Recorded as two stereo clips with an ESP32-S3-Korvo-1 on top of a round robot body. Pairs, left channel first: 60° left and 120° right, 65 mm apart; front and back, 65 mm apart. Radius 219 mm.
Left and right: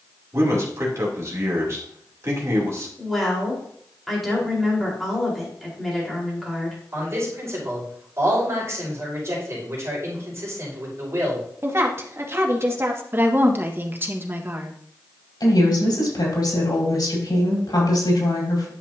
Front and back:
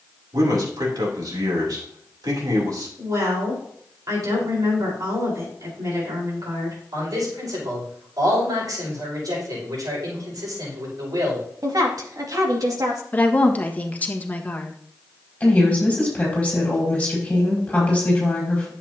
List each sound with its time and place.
0.3 s a man speaking: 165° right, 3 m
3.0 s a woman speaking: 150° left, 4 m
6.9 s a man speaking: 165° right, 5 m
11.6 s a woman speaking: 165° right, 2 m
13.1 s a woman speaking: 65° right, 1.5 m
15.4 s a woman speaking: 70° left, 5 m